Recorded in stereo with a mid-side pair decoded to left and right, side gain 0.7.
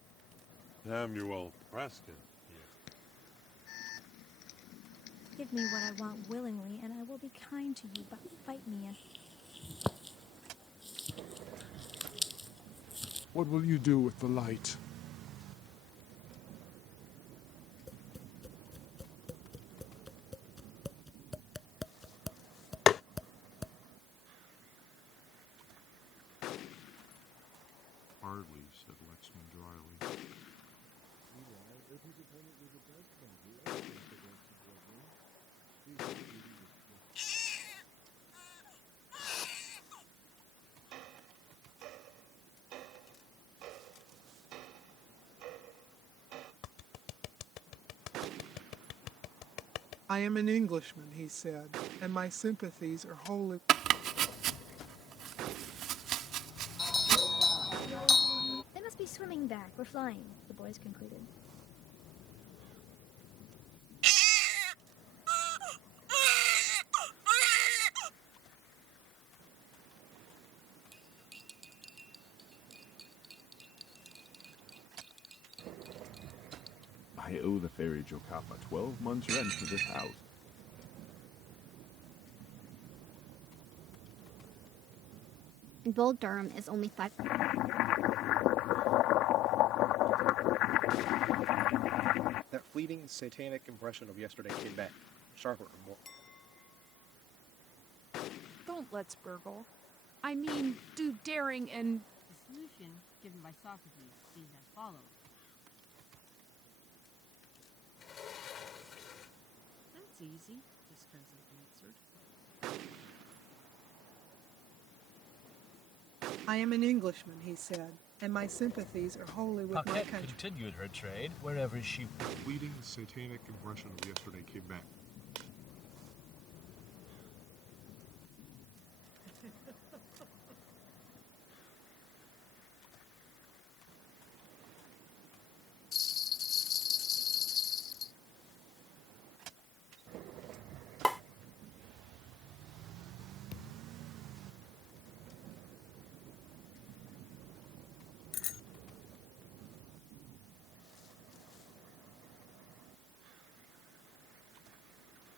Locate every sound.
0.8 s a man speaking: 25° left; by 2.7 s 10° right
2.9 s an alarm: 60° left
5.4 s a woman speaking: 25° left
8.0 s crushing: 5° left
13.3 s a man speaking: 50° left
17.9 s tapping: 15° left
22.9 s tapping: 40° left
28.2 s a man speaking: 40° left
31.3 s a man speaking: 35° right
37.1 s a baby crying: 45° left
39.1 s a whoosh: 40° left
40.9 s ticking: 55° right
46.6 s a clap: 55° left
50.1 s a woman speaking: 35° right
53.7 s chopping: 45° right
56.8 s a bell: 20° left
58.8 s a woman speaking: 65° left
64.0 s a baby crying: 65° right
70.9 s cutlery clinking: 10° right
77.2 s a man speaking: 40° left
79.3 s dishes clattering: 45° right
85.8 s a woman speaking: 45° right
87.2 s boiling: 60° left
92.5 s a man speaking: 50° right
96.0 s a clink: 30° left
98.7 s a woman speaking: 20° right
102.3 s a man speaking: 30° left
108.0 s a sliding door: 45° left
109.9 s a woman speaking: 20° right
116.5 s a woman speaking: 55° right
119.7 s a man speaking: 15° left
122.2 s a man speaking: 30° right
124.0 s a crack: 65° right
129.2 s a giggle: 15° right
135.9 s a bell: 45° left
141.0 s a pop: 5° left
143.5 s a thud: 50° left
148.3 s a bicycle bell: 50° left